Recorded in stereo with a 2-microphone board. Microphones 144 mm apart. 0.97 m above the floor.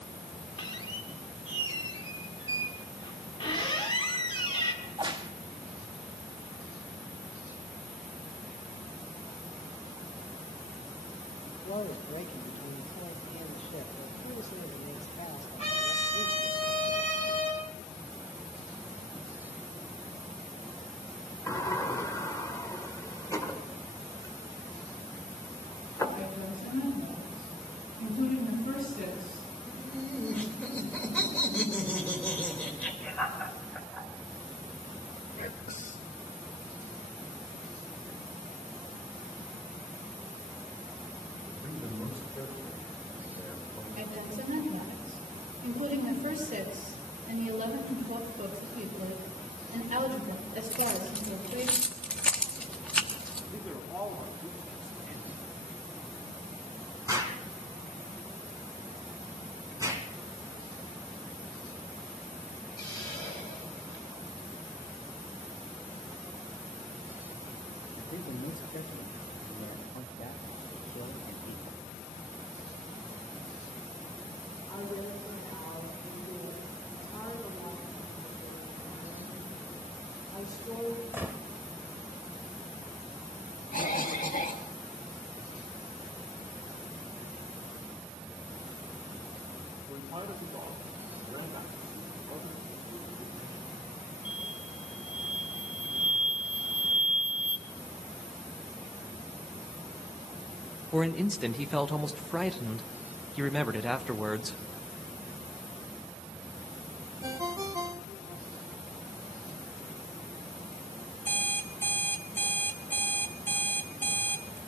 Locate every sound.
0.6 s a squeak: 35° left (ahead or behind), 1.6 m
4.8 s a crack: 30° right (ahead or behind), 0.9 m
11.5 s a man speaking: 55° left (ahead or behind), 1.1 m
15.6 s a trumpet: 50° left (ahead or behind), 8.5 m
21.5 s a sliding door: 20° left (ahead or behind), 1.9 m
26.1 s a woman speaking: 65° left (ahead or behind), 10 m
29.7 s laughter: 10° left (ahead or behind), 4 m
35.4 s whispering: 60° left (ahead or behind), 0.6 m
41.5 s a man speaking: 15° left (ahead or behind), 4.5 m
44.0 s a woman speaking: 60° right (ahead or behind), 3 m
50.7 s keys jangling: 10° left (ahead or behind), 1.2 m
53.5 s a man speaking: centre (ahead or behind), 2 m
57.1 s an explosion: 25° right (ahead or behind), 1.9 m
62.8 s a hiss: 25° left (ahead or behind), 6.5 m
68.0 s a man speaking: 60° left (ahead or behind), 1.4 m
74.7 s a woman speaking: 30° left (ahead or behind), 3.5 m
81.1 s a gunshot: 15° right (ahead or behind), 1.6 m
83.7 s a cough: 70° left (ahead or behind), 1.8 m
89.9 s a man speaking: 25° right (ahead or behind), 2.5 m
94.2 s an explosion: 10° right (ahead or behind), 0.8 m
100.9 s a man speaking: 5° right (ahead or behind), 0.6 m
107.2 s a ringtone: 25° right (ahead or behind), 0.8 m
111.3 s an alarm clock: 15° left (ahead or behind), 1.0 m